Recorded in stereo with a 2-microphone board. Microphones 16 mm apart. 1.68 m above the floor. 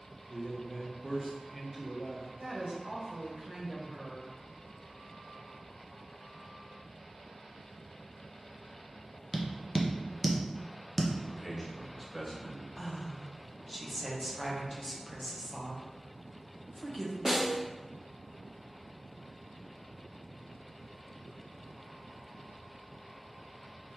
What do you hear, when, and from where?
0.3 s a man speaking: 5° right (ahead or behind), 0.6 m
2.4 s a woman speaking: 75° right (ahead or behind), 1.3 m
9.3 s tapping: centre (ahead or behind), 0.5 m
11.3 s a man speaking: 5° left (ahead or behind), 1.1 m
12.8 s a woman speaking: 5° right (ahead or behind), 0.8 m
17.2 s a snare drum: 15° right (ahead or behind), 0.6 m